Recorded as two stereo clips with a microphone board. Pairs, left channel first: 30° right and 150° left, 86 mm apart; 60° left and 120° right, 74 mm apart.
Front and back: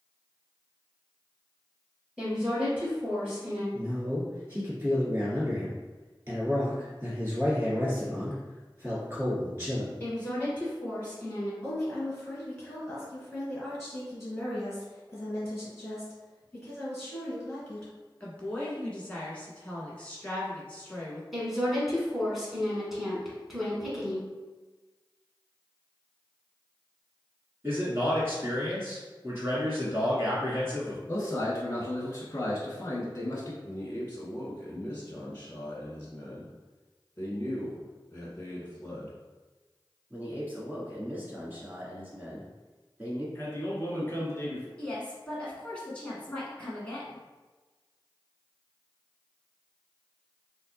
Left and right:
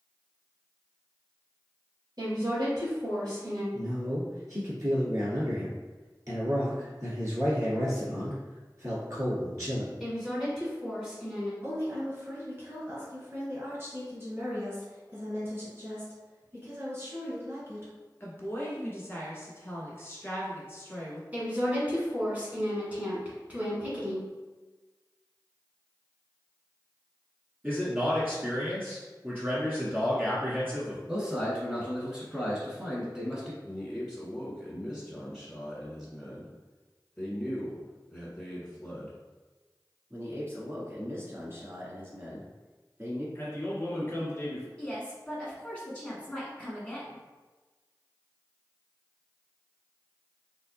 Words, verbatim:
They resorted to force and No, he could feel the ground under him, and a rock that his right hand rested on felt cold and chilling. they resorted to force in an Only I'm afraid we can't ask your friend the Archdeacon to marry us, as I meant to suggest, because I was sure you'd like it. A boy who desires to tell an extravagant story with they resorted to force in an attempt to win Piccadilly. Is it not experience, which renders a dog apprehensive of Both sides were not a little surprised to find that they must be. When the apes awoke and missed John Shaw and his men, they knew that they had fled. When the apes awoke and missed John Shaw and his men, they knew. Had the old woman come the day before? Yes, but of course the chance might come again.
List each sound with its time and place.
2.2 s a woman speaking: 135° right, 1.9 m
3.7 s a man speaking: 155° right, 2.0 m
10.0 s a woman speaking: 20° right, 1.1 m
11.6 s a woman speaking: 110° right, 1.8 m
18.2 s a woman speaking: 30° left, 1.3 m
21.3 s a woman speaking: 125° right, 1.4 m
27.6 s a man speaking: 170° right, 1.5 m
31.1 s a man speaking: 40° right, 1.4 m
33.6 s a man speaking: 15° right, 1.2 m
40.1 s a man speaking: 155° right, 1.4 m
43.4 s a man speaking: 20° left, 1.6 m
44.8 s a woman speaking: 20° left, 1.1 m